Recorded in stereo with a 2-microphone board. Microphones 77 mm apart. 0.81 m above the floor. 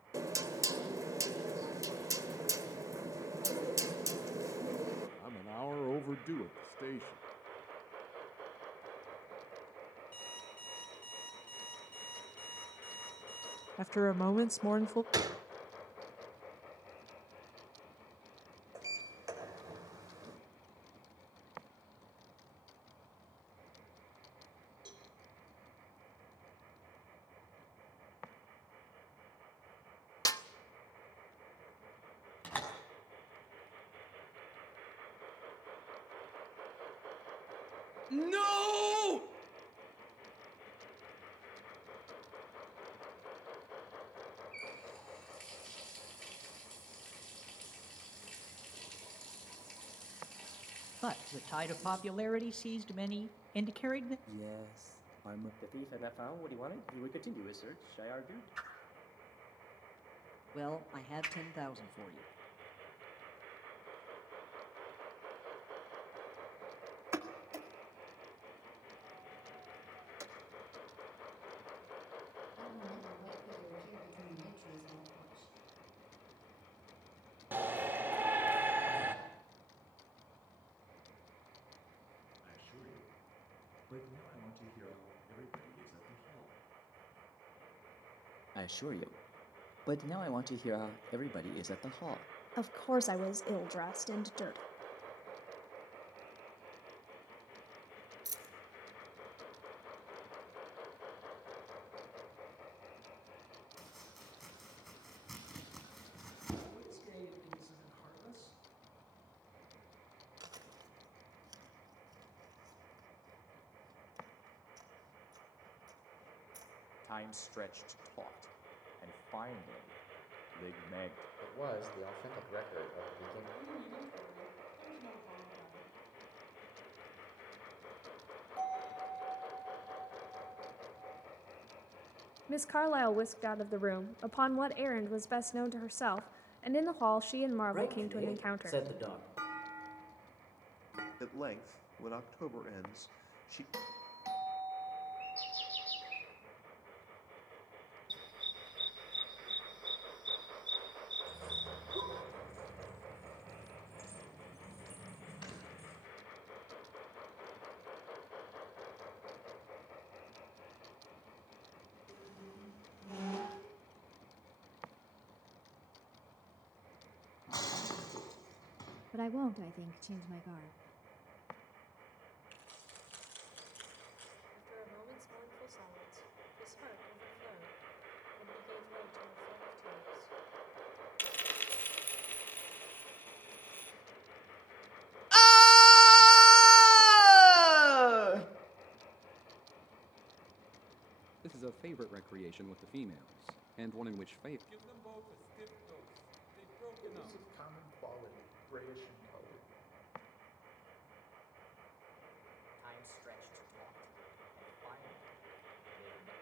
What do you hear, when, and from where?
0.1 s knocking: 45° right (ahead or behind), 1.9 m
5.2 s a man speaking: 30° left (ahead or behind), 0.6 m
10.1 s an alarm clock: 20° left (ahead or behind), 7.5 m
13.8 s a woman speaking: 40° left (ahead or behind), 0.5 m
15.1 s a gunshot: 55° right (ahead or behind), 0.6 m
18.8 s a sliding door: 45° right (ahead or behind), 3 m
24.9 s a cowbell: 75° right (ahead or behind), 3 m
30.2 s a snare drum: 50° left (ahead or behind), 0.9 m
32.4 s a door slam: 20° left (ahead or behind), 5.5 m
38.1 s a shout: 10° right (ahead or behind), 1.4 m
44.5 s a running tap: 15° left (ahead or behind), 9 m
51.0 s a man speaking: 10° left (ahead or behind), 1.0 m
54.3 s a man speaking: 50° right (ahead or behind), 0.9 m
55.6 s a man speaking: 55° left (ahead or behind), 1.6 m
58.6 s a whoosh: 5° right (ahead or behind), 5.5 m
60.5 s a woman speaking: 10° left (ahead or behind), 1.2 m
67.1 s a pop: 40° right (ahead or behind), 1.9 m
72.6 s a woman speaking: 80° left, 8.5 m
77.5 s a shout: 25° right (ahead or behind), 3 m
82.4 s a man speaking: 25° left (ahead or behind), 7.5 m
88.5 s a man speaking: 60° left (ahead or behind), 0.9 m
92.6 s a woman speaking: 55° left (ahead or behind), 0.8 m
98.2 s a dropped coin: 55° right (ahead or behind), 1.3 m
103.8 s chopping: 5° left (ahead or behind), 7.5 m
106.7 s a man speaking: 35° left (ahead or behind), 7.5 m
110.4 s chewing: 60° right (ahead or behind), 3 m
117.0 s a man speaking: 40° left (ahead or behind), 1.2 m
121.4 s a man speaking: 75° left (ahead or behind), 3 m
123.5 s a woman speaking: 80° left, 5 m
128.6 s a bell: 20° left (ahead or behind), 6.5 m
132.5 s a woman speaking: 35° left (ahead or behind), 0.6 m
137.7 s a man speaking: 35° left (ahead or behind), 3 m
139.4 s a clunk: 35° right (ahead or behind), 2.5 m
141.2 s a man speaking: 40° left (ahead or behind), 1.3 m
143.7 s a doorbell: 45° right (ahead or behind), 2 m
145.2 s a bird: 25° left (ahead or behind), 3.5 m
148.1 s a dog barking: 85° right, 3.5 m
151.2 s keys jangling: 40° left (ahead or behind), 8 m
155.4 s snoring: 80° left, 7.5 m
162.1 s a squeak: 30° left (ahead or behind), 7 m
167.5 s breaking glass: 55° left (ahead or behind), 3 m
169.1 s a woman speaking: 35° right (ahead or behind), 0.6 m
172.5 s keys jangling: 25° left (ahead or behind), 8 m
174.5 s a woman speaking: 55° right (ahead or behind), 3 m
181.2 s a dropped coin: 25° left (ahead or behind), 1.4 m
185.3 s a scream: 10° left (ahead or behind), 1.4 m
191.4 s a man speaking: centre (ahead or behind), 0.5 m
194.7 s a man speaking: centre (ahead or behind), 3.5 m
197.0 s a man speaking: 65° left (ahead or behind), 4 m
202.8 s a man speaking: 25° right (ahead or behind), 3.5 m